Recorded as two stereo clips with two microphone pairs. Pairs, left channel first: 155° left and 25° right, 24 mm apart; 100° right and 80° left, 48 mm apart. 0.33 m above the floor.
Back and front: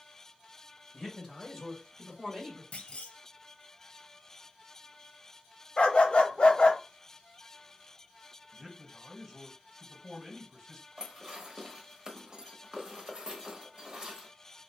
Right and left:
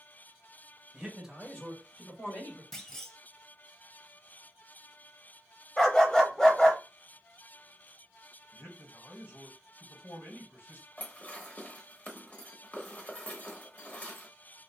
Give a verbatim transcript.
hypnotize or to perform any purpose. Hypnotize or to perform any procedure.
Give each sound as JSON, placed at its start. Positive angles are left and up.
{"t": 0.9, "sound": "a man speaking", "azimuth_deg": 145, "distance_m": 1.7}
{"t": 2.7, "sound": "a clunk", "azimuth_deg": 180, "distance_m": 0.5}
{"t": 5.8, "sound": "a dog barking", "azimuth_deg": 180, "distance_m": 0.6}
{"t": 8.5, "sound": "a man speaking", "azimuth_deg": -110, "distance_m": 1.5}
{"t": 11.0, "sound": "dishes clattering", "azimuth_deg": -70, "distance_m": 0.9}